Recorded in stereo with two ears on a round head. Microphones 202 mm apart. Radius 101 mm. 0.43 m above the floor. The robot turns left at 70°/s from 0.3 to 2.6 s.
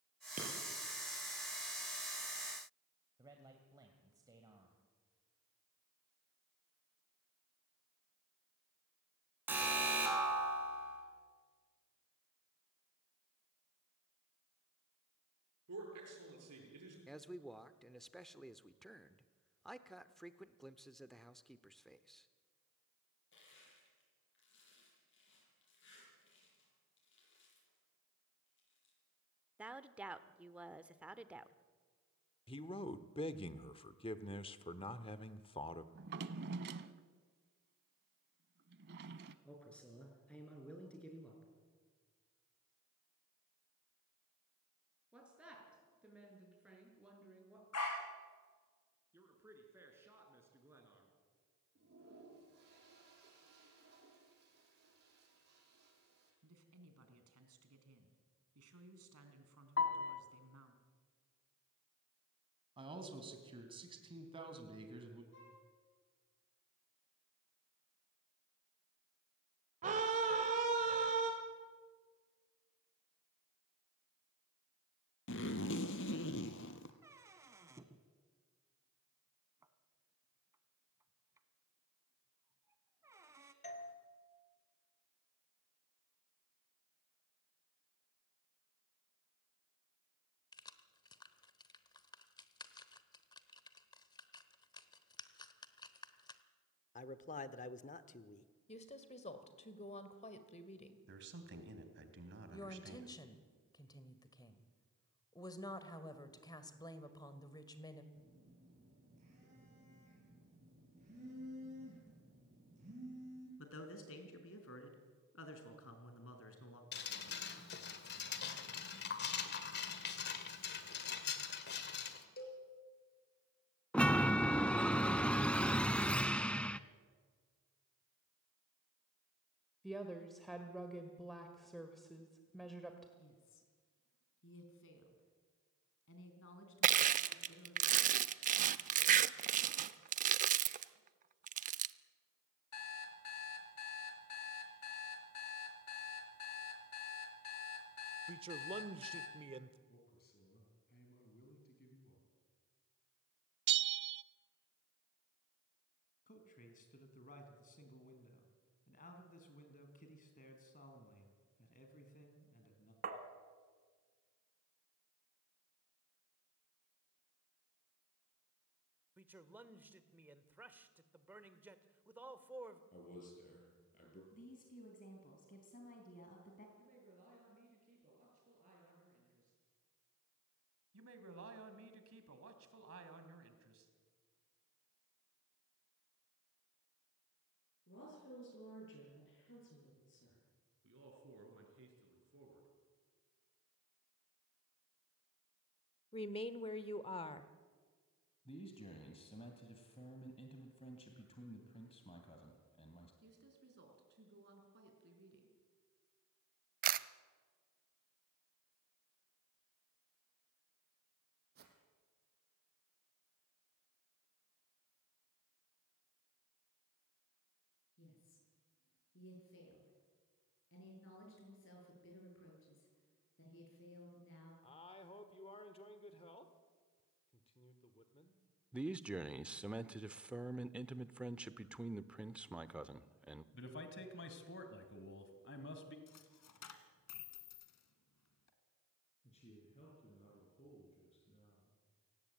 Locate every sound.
0.4 s breaking glass: 35° right (ahead or behind), 8.5 m; by 0.5 s 45° right (ahead or behind), 8.5 m
3.2 s a man speaking: 15° right (ahead or behind), 2 m
9.5 s an alarm: 10° right (ahead or behind), 5 m
15.7 s a man speaking: 80° right, 8 m
17.1 s a man speaking: centre (ahead or behind), 0.8 m
23.3 s crushing: 55° left (ahead or behind), 9.5 m
29.6 s a woman speaking: 5° right (ahead or behind), 0.9 m
32.5 s a man speaking: 25° left (ahead or behind), 1.0 m
36.0 s a drawer: 50° right (ahead or behind), 1.0 m
39.5 s a man speaking: 5° left (ahead or behind), 5 m
45.1 s a woman speaking: 5° right (ahead or behind), 7 m
47.7 s a dog barking: 75° left (ahead or behind), 7.5 m
49.1 s a man speaking: 10° right (ahead or behind), 4.5 m
51.8 s a toilet flushing: 50° right (ahead or behind), 6.5 m
56.4 s a woman speaking: 75° right (ahead or behind), 4 m
59.8 s a piano: 60° left (ahead or behind), 2 m
62.8 s a man speaking: 25° right (ahead or behind), 3.5 m
65.3 s a violin: 55° left (ahead or behind), 6.5 m
69.8 s a scream: 35° right (ahead or behind), 1.8 m
75.3 s a zipper: 60° left (ahead or behind), 1.8 m
77.0 s a squeak: 15° right (ahead or behind), 1.4 m
83.6 s a doorbell: 35° left (ahead or behind), 2 m
90.5 s keys jangling: 20° left (ahead or behind), 1.1 m
97.0 s a man speaking: 35° left (ahead or behind), 1.0 m
98.7 s a woman speaking: 30° left (ahead or behind), 2 m
101.1 s a man speaking: 55° right (ahead or behind), 3.5 m
102.5 s a woman speaking: 20° left (ahead or behind), 2 m
108.1 s a phone buzzing: 35° right (ahead or behind), 9.5 m
113.6 s a man speaking: 65° left (ahead or behind), 4.5 m
116.9 s dripping: 50° left (ahead or behind), 2.0 m
122.4 s a cowbell: 45° left (ahead or behind), 5 m
123.9 s a chime: 5° left (ahead or behind), 0.7 m
129.8 s a woman speaking: centre (ahead or behind), 1.7 m
133.2 s a woman speaking: 60° left (ahead or behind), 4 m
136.8 s crushing: 35° right (ahead or behind), 0.7 m
142.7 s an alarm clock: 85° left, 3.5 m
148.3 s a man speaking: 25° right (ahead or behind), 1.2 m
149.9 s a man speaking: 45° left (ahead or behind), 4.5 m
153.7 s a bell: 50° right (ahead or behind), 0.5 m
156.3 s a man speaking: 35° left (ahead or behind), 4 m
163.0 s tapping: 40° right (ahead or behind), 1.8 m
169.2 s a man speaking: 10° right (ahead or behind), 1.6 m
172.9 s a man speaking: 35° left (ahead or behind), 8.5 m
174.3 s a woman speaking: 40° left (ahead or behind), 3.5 m
176.8 s a man speaking: 35° right (ahead or behind), 8 m
180.9 s a man speaking: 70° right (ahead or behind), 3.5 m
187.9 s a woman speaking: 55° left (ahead or behind), 9 m
190.8 s a man speaking: 65° right (ahead or behind), 6 m
196.1 s a woman speaking: 25° left (ahead or behind), 1.2 m
198.4 s a man speaking: 25° left (ahead or behind), 2.5 m
203.2 s a woman speaking: 50° right (ahead or behind), 5.5 m
206.8 s a camera shutter: 40° right (ahead or behind), 0.6 m
211.6 s a whoosh: 45° right (ahead or behind), 3.5 m
218.0 s a woman speaking: 60° left (ahead or behind), 9 m
224.6 s a man speaking: 25° left (ahead or behind), 1.6 m
228.7 s a man speaking: 5° right (ahead or behind), 0.9 m
233.5 s a man speaking: 55° left (ahead or behind), 2.5 m
236.1 s a dropped coin: 85° left, 2.0 m
239.2 s a man speaking: 30° left (ahead or behind), 5.5 m